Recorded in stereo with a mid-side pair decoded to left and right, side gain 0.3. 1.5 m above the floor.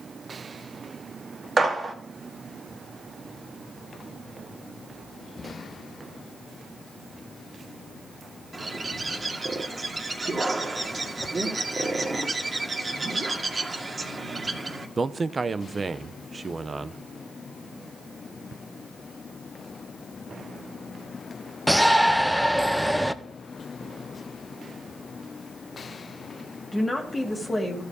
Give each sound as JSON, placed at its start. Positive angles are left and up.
{"t": 1.6, "sound": "a gunshot", "azimuth_deg": -55, "distance_m": 2.5}
{"t": 8.5, "sound": "a bird", "azimuth_deg": -40, "distance_m": 2.0}
{"t": 15.0, "sound": "a man speaking", "azimuth_deg": -45, "distance_m": 0.7}
{"t": 21.7, "sound": "a shout", "azimuth_deg": -5, "distance_m": 0.9}
{"t": 26.7, "sound": "a woman speaking", "azimuth_deg": 30, "distance_m": 2.5}